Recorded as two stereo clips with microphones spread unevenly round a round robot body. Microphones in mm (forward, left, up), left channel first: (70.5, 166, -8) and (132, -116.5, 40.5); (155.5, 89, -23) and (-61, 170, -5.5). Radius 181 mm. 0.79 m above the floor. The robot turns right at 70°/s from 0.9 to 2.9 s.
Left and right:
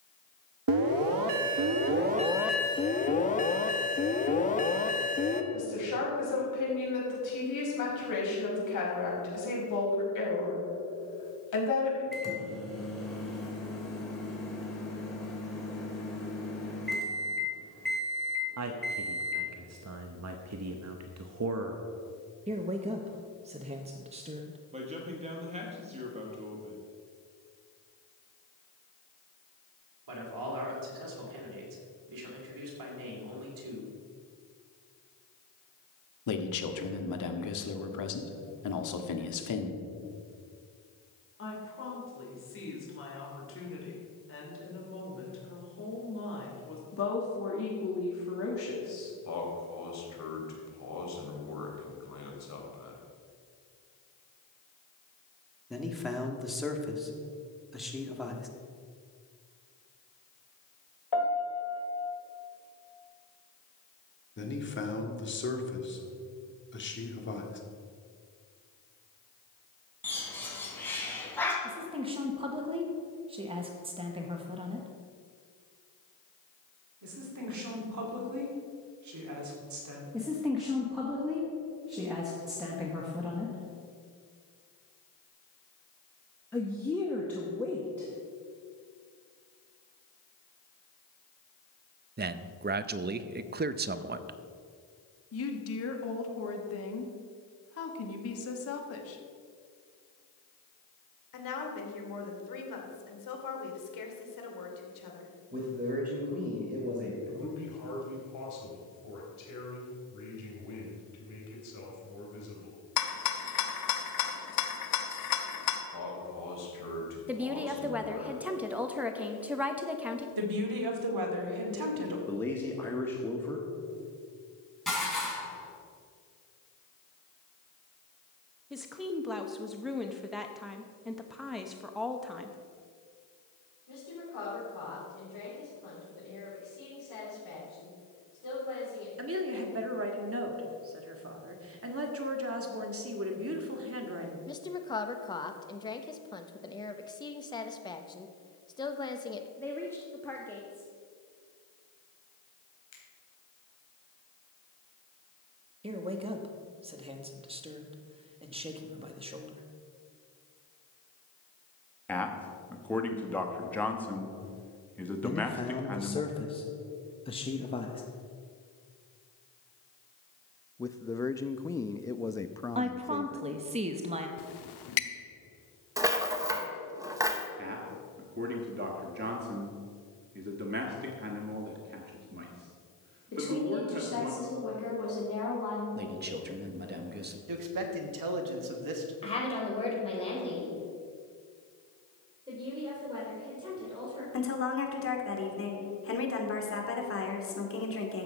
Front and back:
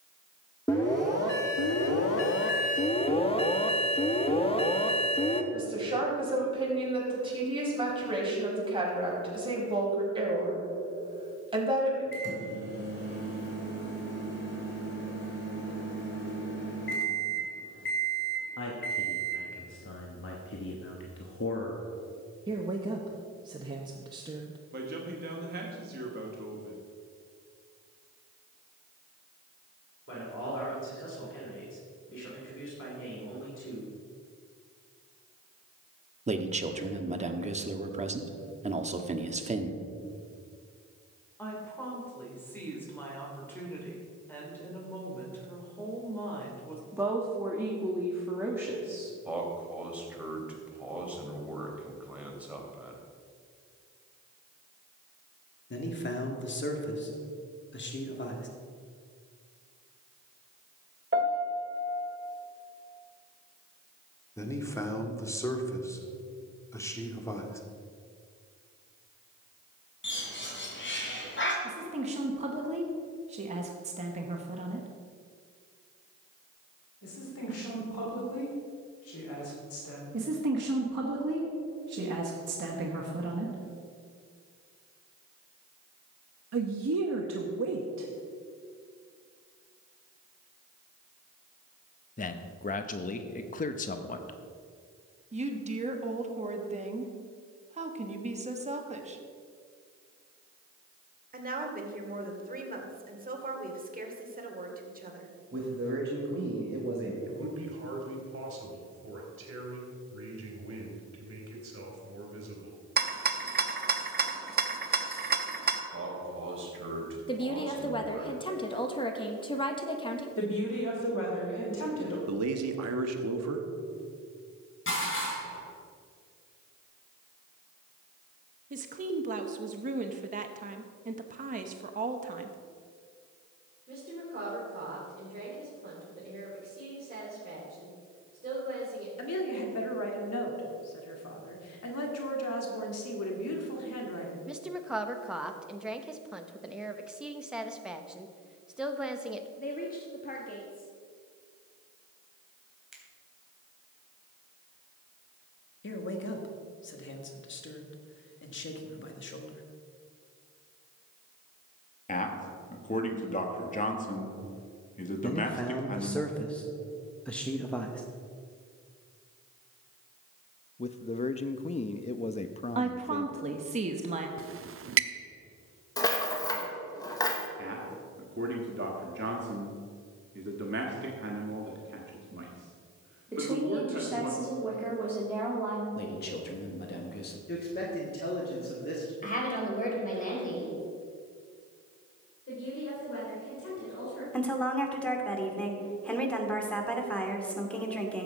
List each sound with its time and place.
0.7 s an alarm: 95° right, 1.0 m; by 5.4 s 45° left, 1.0 m
5.5 s a woman speaking: 90° left, 5 m
12.1 s a microwave: 15° left, 3 m
18.6 s a man speaking: 45° right, 0.8 m
22.5 s a man speaking: 140° right, 0.5 m
24.7 s a man speaking: 150° right, 1.3 m
30.1 s a man speaking: 75° right, 3 m
36.3 s a man speaking: 95° left, 1.4 m
41.4 s a woman speaking: 60° left, 3 m
46.9 s a woman speaking: 75° left, 1.7 m
49.2 s a man speaking: 75° left, 3 m
55.7 s a man speaking: 15° left, 1.6 m
61.1 s a piano: 115° left, 2 m
64.4 s a man speaking: 55° left, 2 m
70.0 s a bird: 20° left, 3 m
71.6 s a woman speaking: 150° right, 0.9 m
77.0 s a woman speaking: 55° right, 3 m
80.1 s a woman speaking: 175° right, 1.1 m
86.5 s a woman speaking: 175° left, 0.7 m
92.2 s a man speaking: 25° right, 0.5 m
95.3 s a woman speaking: 100° left, 1.6 m
101.3 s a woman speaking: 105° left, 2.5 m
105.5 s a man speaking: 145° right, 1.6 m
107.2 s a man speaking: 135° left, 3.5 m
113.0 s a rattle: 110° left, 1.2 m
115.9 s a man speaking: 125° left, 4.5 m
117.3 s a woman speaking: 20° left, 1.1 m
120.4 s a woman speaking: 80° right, 2 m
122.3 s a man speaking: 175° right, 0.9 m
124.9 s dishes clattering: 15° left, 4.5 m
128.7 s a woman speaking: 175° left, 0.6 m
133.9 s a woman speaking: 110° left, 3.5 m
139.2 s a woman speaking: 35° right, 1.7 m
144.5 s a woman speaking: 70° left, 0.9 m
149.6 s a woman speaking: 25° left, 1.5 m
152.9 s a finger snap: 70° left, 3.5 m
155.8 s a man speaking: straight ahead, 1.4 m
162.1 s a man speaking: 25° left, 1.5 m
165.2 s a man speaking: 55° left, 0.9 m
170.8 s a man speaking: 35° left, 0.5 m
172.8 s a woman speaking: 150° right, 0.6 m
174.4 s a squeak: 125° left, 0.7 m
176.0 s a rattle: 10° left, 1.0 m
177.6 s a man speaking: 140° right, 1.2 m
183.3 s a woman speaking: 75° left, 2 m
185.9 s a man speaking: 25° right, 1.3 m
187.5 s a man speaking: 75° right, 1.4 m
189.2 s a woman speaking: 35° left, 4 m
192.5 s a woman speaking: straight ahead, 3.5 m
194.3 s a woman speaking: 65° left, 2.5 m